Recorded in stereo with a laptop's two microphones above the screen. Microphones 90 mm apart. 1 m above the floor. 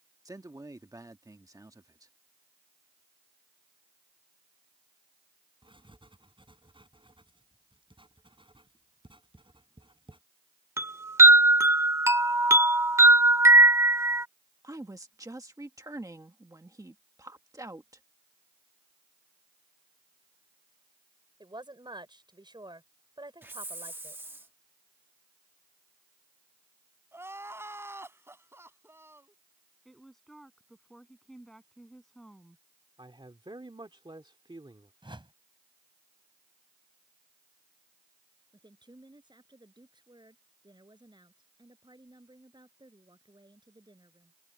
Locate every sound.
0.2 s a man speaking: 45° right (ahead or behind)
5.6 s writing: 85° right
10.8 s a chime: 35° right (ahead or behind)
14.6 s a woman speaking: 45° right (ahead or behind)
21.4 s a woman speaking: 65° right (ahead or behind)
23.4 s a hiss: 30° right (ahead or behind)
27.1 s crying: 30° right (ahead or behind)
29.9 s a woman speaking: 5° left (ahead or behind)
33.0 s a man speaking: 85° right
35.0 s a whoosh: 80° right
38.5 s a woman speaking: 60° right (ahead or behind)